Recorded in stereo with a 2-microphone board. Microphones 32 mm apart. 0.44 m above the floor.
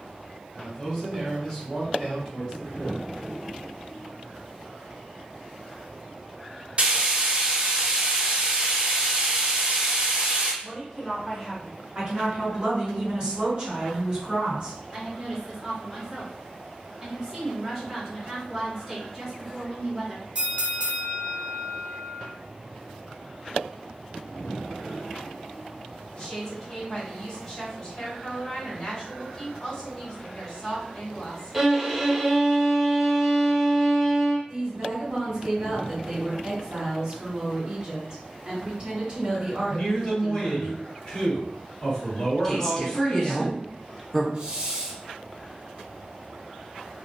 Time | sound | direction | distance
0.5 | a man speaking | 20° left (ahead or behind) | 1.8 m
6.8 | frying | 35° right (ahead or behind) | 1.2 m
10.6 | a woman speaking | 5° left (ahead or behind) | 0.9 m
11.9 | a woman speaking | 35° right (ahead or behind) | 1.8 m
14.9 | a woman speaking | centre (ahead or behind) | 1.1 m
20.4 | a bell | 50° right (ahead or behind) | 0.9 m
26.1 | a woman speaking | 25° left (ahead or behind) | 1.7 m
31.5 | a violin | 5° right (ahead or behind) | 0.8 m
34.5 | a woman speaking | 35° right (ahead or behind) | 1.8 m
39.7 | a man speaking | 30° left (ahead or behind) | 1.6 m
42.4 | a woman speaking | 15° left (ahead or behind) | 0.7 m
44.3 | a hiss | 35° right (ahead or behind) | 1.2 m